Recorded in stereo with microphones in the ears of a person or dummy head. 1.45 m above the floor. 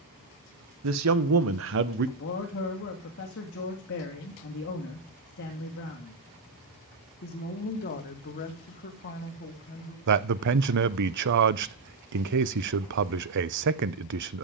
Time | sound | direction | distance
0.8 | a man speaking | 80° right | 1.1 m
2.2 | a man speaking | 60° left (ahead or behind) | 2 m
7.2 | a woman speaking | 45° left (ahead or behind) | 2.5 m
10.1 | a man speaking | 60° right (ahead or behind) | 0.6 m